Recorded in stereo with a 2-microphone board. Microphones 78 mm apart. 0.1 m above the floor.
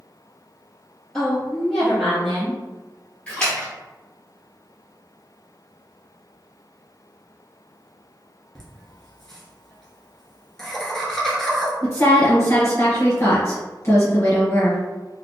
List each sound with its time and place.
1.1 s a woman speaking: 5° left (ahead or behind), 1.8 m
3.3 s a splash: 10° left (ahead or behind), 2.0 m
8.6 s laughter: 5° left (ahead or behind), 1.3 m
11.8 s a woman speaking: 35° left (ahead or behind), 1.7 m